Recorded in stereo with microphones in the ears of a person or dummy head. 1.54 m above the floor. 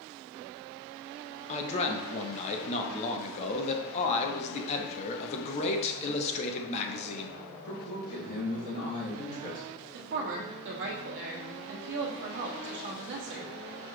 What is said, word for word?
I dreamt one night, not long ago, that I was the editor of a great illustrated magazine. Brooke looked at him with an eye of interest. The former, the rightful heir, appealed for help to Sean Nesser.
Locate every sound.
1.5 s a man speaking: 35° left (ahead or behind), 0.7 m
7.6 s a man speaking: 50° left (ahead or behind), 2.0 m
9.9 s a woman speaking: 65° right (ahead or behind), 1.0 m